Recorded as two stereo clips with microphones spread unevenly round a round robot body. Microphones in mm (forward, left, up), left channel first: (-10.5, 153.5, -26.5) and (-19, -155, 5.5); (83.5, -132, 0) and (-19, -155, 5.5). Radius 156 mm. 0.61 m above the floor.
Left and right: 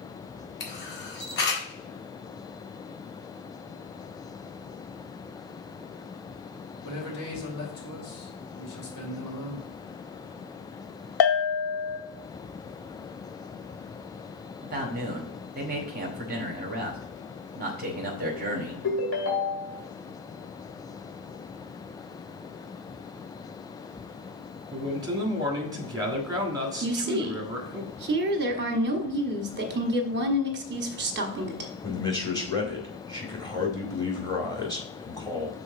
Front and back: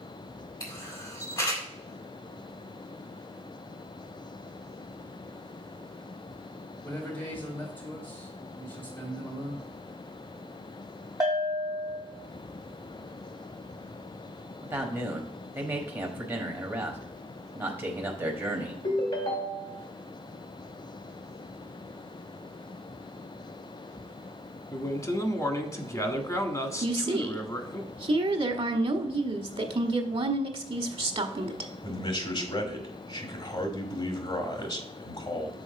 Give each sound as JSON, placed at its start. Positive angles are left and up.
{"t": 0.6, "sound": "a camera shutter", "azimuth_deg": 45, "distance_m": 1.7}
{"t": 6.8, "sound": "a man speaking", "azimuth_deg": 80, "distance_m": 3.0}
{"t": 11.2, "sound": "a bell", "azimuth_deg": 115, "distance_m": 1.2}
{"t": 14.6, "sound": "a man speaking", "azimuth_deg": -125, "distance_m": 1.0}
{"t": 18.8, "sound": "a ringtone", "azimuth_deg": 40, "distance_m": 1.7}
{"t": 24.7, "sound": "a man speaking", "azimuth_deg": -10, "distance_m": 1.4}
{"t": 26.8, "sound": "a woman speaking", "azimuth_deg": -150, "distance_m": 1.3}
{"t": 31.8, "sound": "a man speaking", "azimuth_deg": 15, "distance_m": 1.7}